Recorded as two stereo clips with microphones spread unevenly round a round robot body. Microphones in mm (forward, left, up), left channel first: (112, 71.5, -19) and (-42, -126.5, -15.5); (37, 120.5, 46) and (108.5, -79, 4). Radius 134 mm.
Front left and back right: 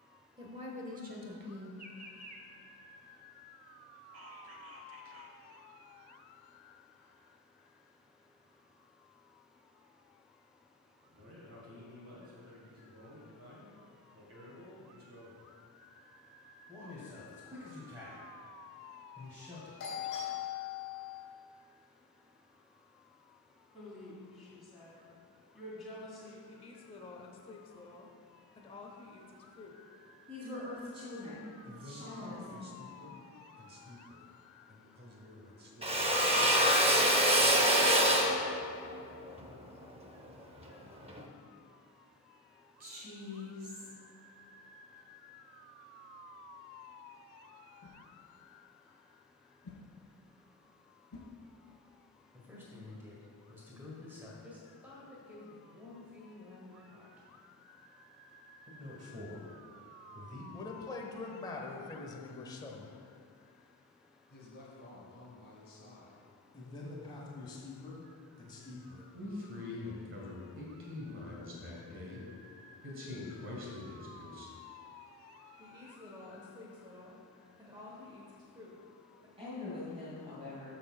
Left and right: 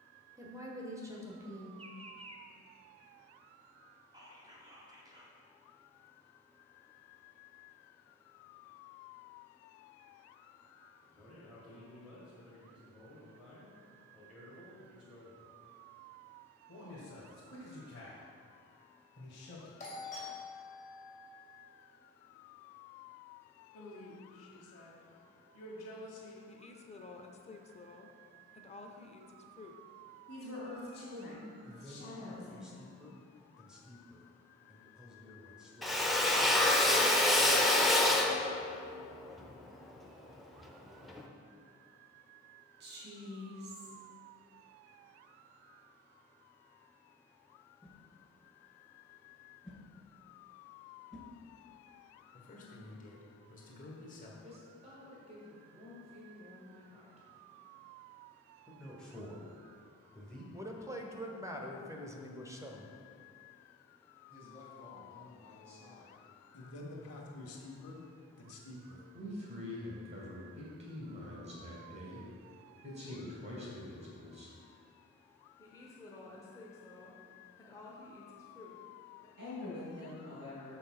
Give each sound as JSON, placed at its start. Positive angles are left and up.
{"t": 0.4, "sound": "a woman speaking", "azimuth_deg": -75, "distance_m": 1.1}
{"t": 1.8, "sound": "a bird", "azimuth_deg": -95, "distance_m": 0.7}
{"t": 4.1, "sound": "whispering", "azimuth_deg": -125, "distance_m": 1.2}
{"t": 11.1, "sound": "a man speaking", "azimuth_deg": -145, "distance_m": 2.0}
{"t": 16.7, "sound": "a man speaking", "azimuth_deg": 155, "distance_m": 1.5}
{"t": 19.8, "sound": "a doorbell", "azimuth_deg": 60, "distance_m": 2.5}
{"t": 23.7, "sound": "a woman speaking", "azimuth_deg": 140, "distance_m": 2.0}
{"t": 26.5, "sound": "a woman speaking", "azimuth_deg": 75, "distance_m": 0.8}
{"t": 30.3, "sound": "a woman speaking", "azimuth_deg": 165, "distance_m": 2.5}
{"t": 31.6, "sound": "a man speaking", "azimuth_deg": -140, "distance_m": 1.2}
{"t": 35.8, "sound": "a drill", "azimuth_deg": -125, "distance_m": 0.6}
{"t": 42.8, "sound": "a woman speaking", "azimuth_deg": -75, "distance_m": 2.0}
{"t": 47.8, "sound": "a whoosh", "azimuth_deg": 20, "distance_m": 2.5}
{"t": 52.3, "sound": "a man speaking", "azimuth_deg": 155, "distance_m": 1.5}
{"t": 54.4, "sound": "a woman speaking", "azimuth_deg": -45, "distance_m": 1.7}
{"t": 58.7, "sound": "a man speaking", "azimuth_deg": -145, "distance_m": 1.4}
{"t": 60.5, "sound": "a man speaking", "azimuth_deg": -15, "distance_m": 1.0}
{"t": 64.3, "sound": "a man speaking", "azimuth_deg": 5, "distance_m": 2.5}
{"t": 66.5, "sound": "a man speaking", "azimuth_deg": 125, "distance_m": 1.6}
{"t": 69.1, "sound": "a man speaking", "azimuth_deg": -110, "distance_m": 2.0}
{"t": 75.6, "sound": "a woman speaking", "azimuth_deg": -170, "distance_m": 1.1}
{"t": 79.4, "sound": "a woman speaking", "azimuth_deg": -65, "distance_m": 2.5}